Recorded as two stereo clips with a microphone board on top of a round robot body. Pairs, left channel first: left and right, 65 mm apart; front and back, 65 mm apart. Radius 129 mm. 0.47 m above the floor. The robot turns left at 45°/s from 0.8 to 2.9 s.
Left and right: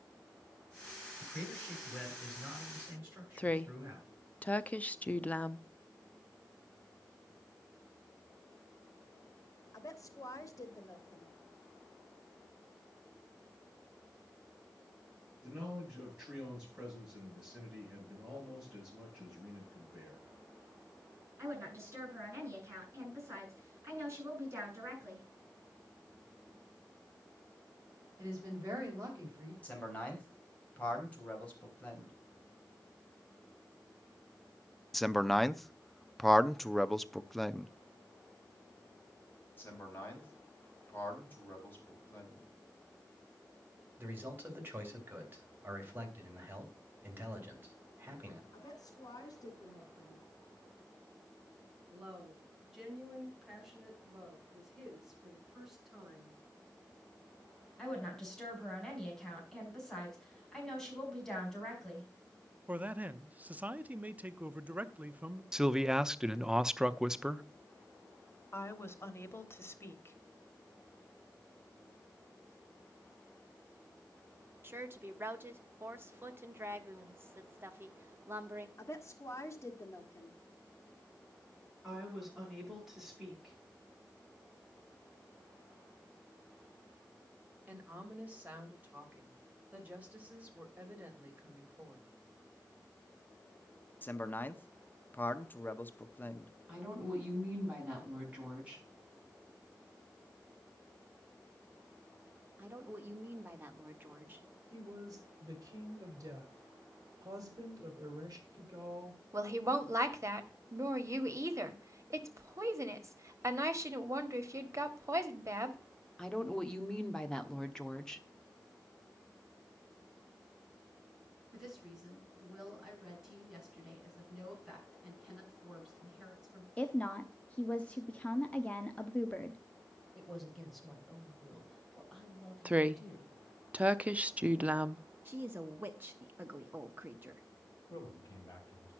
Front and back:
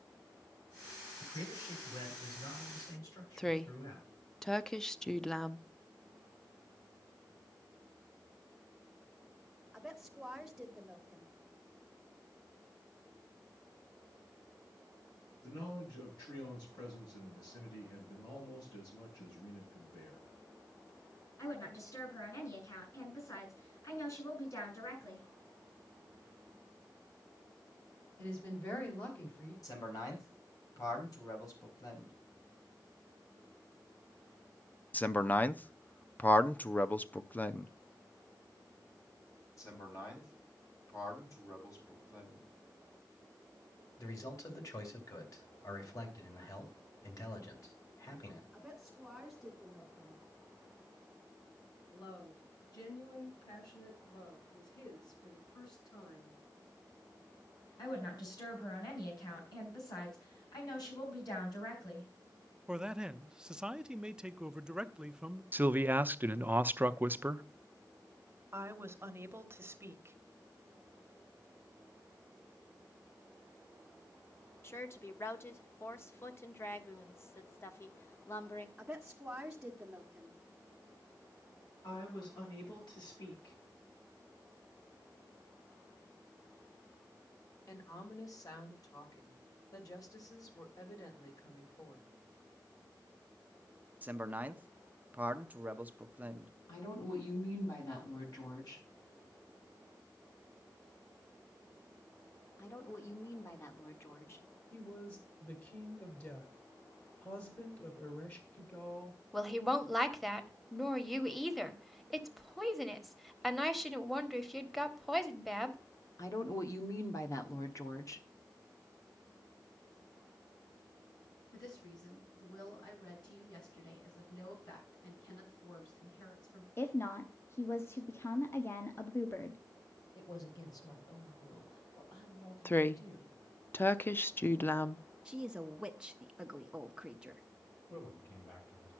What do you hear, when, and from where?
1.2 s a man speaking: 55° left, 8.5 m; by 4.1 s 25° right, 8.5 m
3.4 s a woman speaking: 65° left, 0.8 m
9.7 s a woman speaking: 95° left, 2.0 m
15.4 s a man speaking: 10° right, 8.5 m
21.4 s a woman speaking: 35° right, 8 m
28.2 s a woman speaking: 35° right, 3 m
29.6 s a man speaking: 25° left, 4.5 m
34.9 s a man speaking: 5° left, 0.7 m
39.6 s a man speaking: 35° left, 4.5 m
44.0 s a man speaking: 30° right, 3 m
48.5 s a woman speaking: 80° left, 3 m
51.9 s a woman speaking: 5° right, 5 m
57.8 s a woman speaking: 10° left, 5.5 m
62.7 s a man speaking: 115° right, 0.8 m
65.5 s a man speaking: 160° right, 0.8 m
68.5 s a woman speaking: 135° left, 1.4 m
74.6 s a woman speaking: 40° right, 1.5 m
78.8 s a woman speaking: 100° left, 1.7 m
81.8 s a woman speaking: 5° right, 8.5 m
87.7 s a woman speaking: 25° right, 3 m
94.0 s a man speaking: 130° left, 0.8 m
96.7 s a woman speaking: 15° right, 5.5 m
102.6 s a woman speaking: 35° right, 2.0 m
104.7 s a woman speaking: 45° right, 2.5 m
109.3 s a woman speaking: 90° right, 1.7 m
116.2 s a woman speaking: 15° left, 1.6 m
121.5 s a woman speaking: 5° right, 7 m
126.8 s a woman speaking: 30° left, 1.1 m
130.2 s a man speaking: 5° left, 3.5 m
132.7 s a woman speaking: 30° right, 0.8 m
135.2 s a woman speaking: 110° right, 1.0 m
137.8 s a man speaking: 45° left, 3 m